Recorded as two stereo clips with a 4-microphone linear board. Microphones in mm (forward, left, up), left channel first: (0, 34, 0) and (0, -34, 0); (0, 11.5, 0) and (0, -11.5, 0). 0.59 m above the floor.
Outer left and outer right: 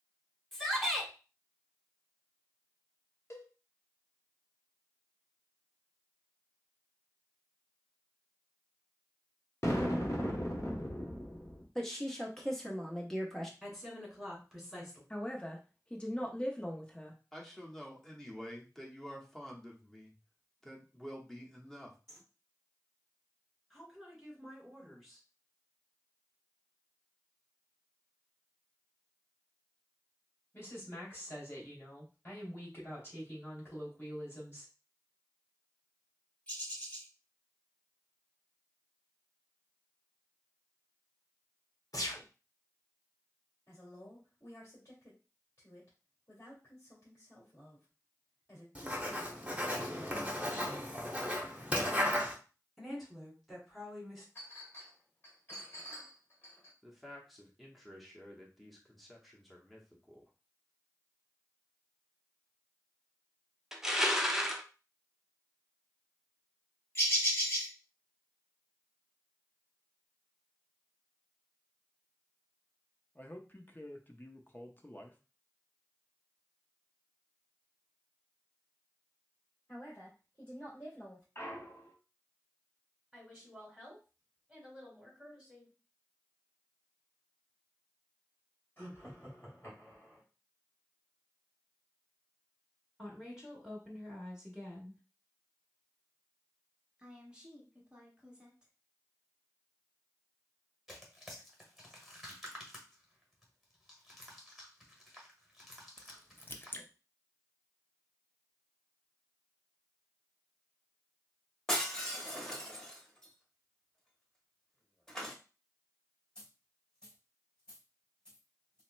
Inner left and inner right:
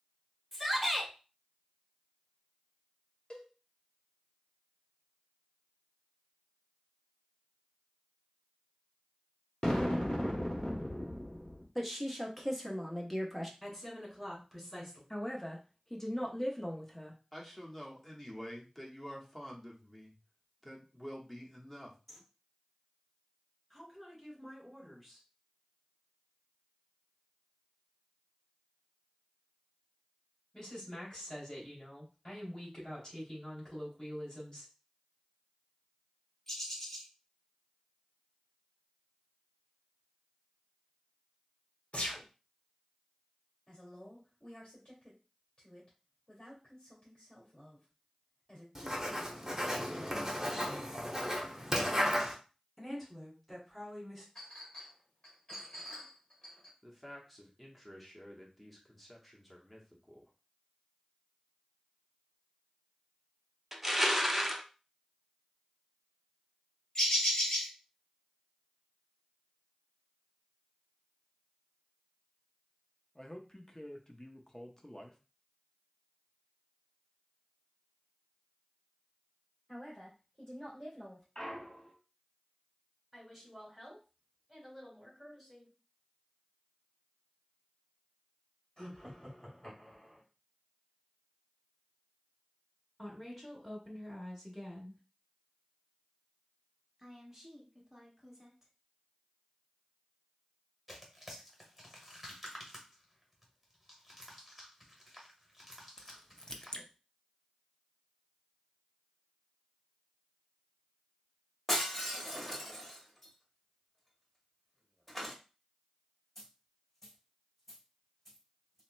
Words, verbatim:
Stop it! But she shall kiss her mama, dear precious. At seven o'clock precisely. However, he did not live long with her. I shall know anyway that you are fond of me. That will be enough. How can I give my orders? Missus Max says it, you know. I am weak about taking on colloquialisms. As a law, we are subjected to it without consulting self-love. As a An antelope that probably missed. The facts of interest show that these conceptions are mythical. I hope you care to be recalled to life. However, he did not live long. I wish you all health and a little more courtesy. Aunt Rachel opened her eyes again. I am she, replied Cosette.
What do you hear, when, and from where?
0.5 s a shout: centre (ahead or behind), 1.4 m
3.3 s a cowbell: 45° left (ahead or behind), 0.8 m
9.6 s an explosion: 45° left (ahead or behind), 1.1 m
11.8 s a woman speaking: 5° left (ahead or behind), 0.8 m
13.6 s a woman speaking: 5° left (ahead or behind), 2.5 m
15.1 s a man speaking: 15° left (ahead or behind), 0.6 m
17.3 s a man speaking: 5° left (ahead or behind), 1.0 m
22.1 s a bird: 10° left (ahead or behind), 2.5 m
23.7 s a woman speaking: centre (ahead or behind), 2.5 m
30.5 s a woman speaking: 30° left (ahead or behind), 2.5 m
36.5 s a bird: 20° left (ahead or behind), 1.0 m
41.9 s a gunshot: 65° left (ahead or behind), 1.0 m
43.7 s a woman speaking: 35° left (ahead or behind), 1.9 m
48.8 s writing: 20° right (ahead or behind), 0.8 m
52.8 s a woman speaking: centre (ahead or behind), 2.5 m
54.4 s a clink: 30° left (ahead or behind), 2 m
56.8 s a man speaking: centre (ahead or behind), 0.9 m
63.7 s crushing: 10° right (ahead or behind), 0.5 m
67.0 s a bird: 30° left (ahead or behind), 1.5 m
73.2 s a man speaking: 25° left (ahead or behind), 0.6 m
79.7 s a man speaking: 25° left (ahead or behind), 2 m
81.3 s a clunk: 40° left (ahead or behind), 0.8 m
83.1 s a woman speaking: 5° left (ahead or behind), 1.9 m
88.8 s laughter: 30° left (ahead or behind), 2.5 m
93.0 s a woman speaking: 10° right (ahead or behind), 1.2 m
97.0 s a woman speaking: 15° right (ahead or behind), 1.1 m
100.9 s tearing paper: 5° right (ahead or behind), 1.3 m
106.0 s a crack: 30° left (ahead or behind), 0.5 m
111.7 s breaking glass: 10° left (ahead or behind), 0.8 m
116.3 s a dropped coin: 15° left (ahead or behind), 3 m